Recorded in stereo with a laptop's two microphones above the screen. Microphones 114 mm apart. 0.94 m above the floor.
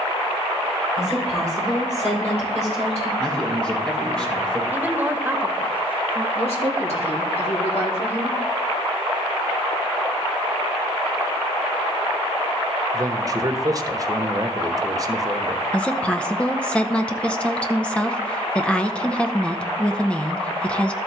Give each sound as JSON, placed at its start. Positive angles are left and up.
{"t": 1.0, "sound": "a woman speaking", "side_deg": 70, "distance_m": 6.0}
{"t": 3.2, "sound": "a man speaking", "side_deg": 10, "distance_m": 2.5}
{"t": 4.7, "sound": "a woman speaking", "side_deg": -15, "distance_m": 1.0}
{"t": 6.3, "sound": "a woman speaking", "side_deg": 65, "distance_m": 2.0}
{"t": 12.9, "sound": "a man speaking", "side_deg": -30, "distance_m": 1.0}
{"t": 15.7, "sound": "a woman speaking", "side_deg": 10, "distance_m": 0.7}